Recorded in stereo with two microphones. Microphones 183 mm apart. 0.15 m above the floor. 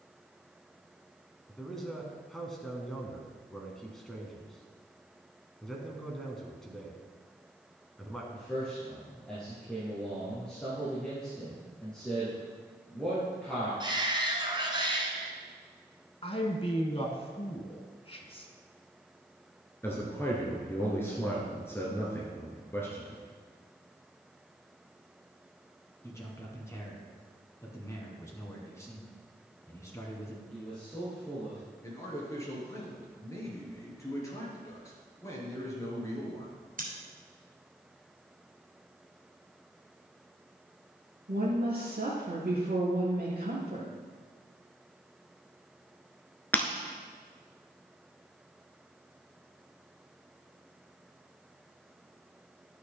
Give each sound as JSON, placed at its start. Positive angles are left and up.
{"t": 1.5, "sound": "a man speaking", "side_deg": 0, "distance_m": 1.5}
{"t": 8.3, "sound": "a man speaking", "side_deg": 5, "distance_m": 3.0}
{"t": 13.8, "sound": "a shout", "side_deg": -25, "distance_m": 1.5}
{"t": 16.2, "sound": "a man speaking", "side_deg": 35, "distance_m": 1.2}
{"t": 19.8, "sound": "a man speaking", "side_deg": 15, "distance_m": 1.9}
{"t": 26.0, "sound": "a man speaking", "side_deg": 15, "distance_m": 1.6}
{"t": 30.5, "sound": "a man speaking", "side_deg": 5, "distance_m": 3.5}
{"t": 31.8, "sound": "a man speaking", "side_deg": 15, "distance_m": 3.0}
{"t": 36.8, "sound": "scissors", "side_deg": -50, "distance_m": 2.5}
{"t": 41.3, "sound": "a woman speaking", "side_deg": -60, "distance_m": 4.0}
{"t": 46.5, "sound": "breaking glass", "side_deg": 10, "distance_m": 0.9}